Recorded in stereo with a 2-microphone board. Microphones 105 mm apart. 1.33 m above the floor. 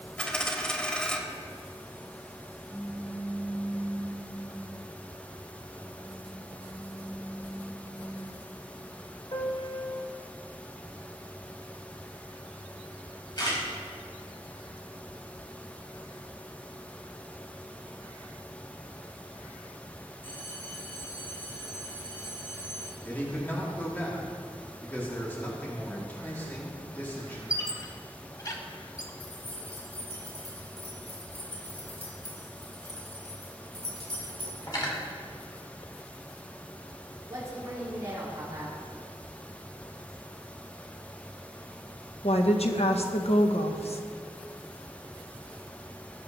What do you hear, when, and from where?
0.2 s a dropped coin: 10° left (ahead or behind), 1.2 m
2.7 s a pop: centre (ahead or behind), 0.8 m
9.3 s a piano: 45° left (ahead or behind), 1.1 m
13.4 s a camera shutter: 45° left (ahead or behind), 4 m
20.2 s a bell: 20° left (ahead or behind), 2.5 m
23.0 s a man speaking: 20° left (ahead or behind), 2.5 m
27.5 s a squeak: 35° left (ahead or behind), 1.4 m
29.2 s keys jangling: 85° left, 3.5 m
34.7 s cutlery clinking: 40° left (ahead or behind), 2.5 m
37.3 s a woman speaking: 30° right (ahead or behind), 5 m
42.2 s a woman speaking: 70° left (ahead or behind), 1.0 m